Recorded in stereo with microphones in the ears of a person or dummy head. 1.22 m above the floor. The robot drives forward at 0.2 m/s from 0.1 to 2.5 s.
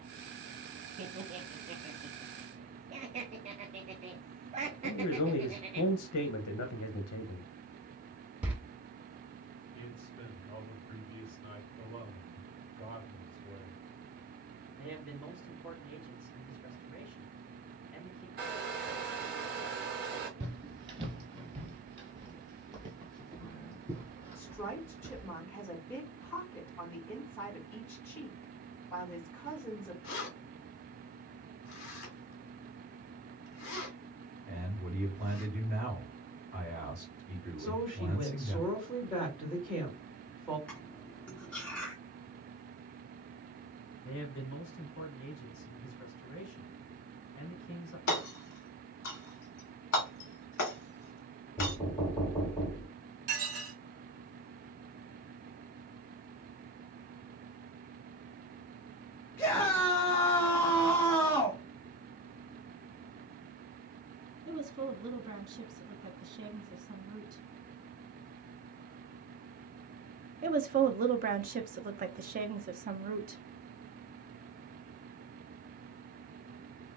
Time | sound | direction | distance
1.0 | laughter | 35° right (ahead or behind) | 0.6 m
4.8 | a man speaking | 75° left (ahead or behind) | 0.7 m
8.4 | a door slam | 10° right (ahead or behind) | 0.6 m
9.7 | a man speaking | 25° right (ahead or behind) | 1.8 m
14.8 | a man speaking | 5° right (ahead or behind) | 2.0 m
18.4 | a hair dryer | 45° right (ahead or behind) | 1.1 m
20.4 | footsteps | 25° right (ahead or behind) | 1.4 m
24.4 | a woman speaking | 10° left (ahead or behind) | 2 m
30.0 | keys jangling | 65° left (ahead or behind) | 1.8 m
34.5 | a man speaking | 55° right (ahead or behind) | 2.5 m
37.6 | a woman speaking | 5° right (ahead or behind) | 3 m
40.7 | cutlery clinking | 10° left (ahead or behind) | 1.4 m
44.0 | a man speaking | 65° left (ahead or behind) | 1.8 m
48.1 | hammering | 65° left (ahead or behind) | 1.7 m
51.6 | knocking | centre (ahead or behind) | 3 m
53.3 | dishes clattering | 60° right (ahead or behind) | 1.9 m
59.4 | a scream | 10° left (ahead or behind) | 1.2 m
64.5 | a woman speaking | 25° right (ahead or behind) | 0.8 m
70.4 | a woman speaking | 35° right (ahead or behind) | 0.6 m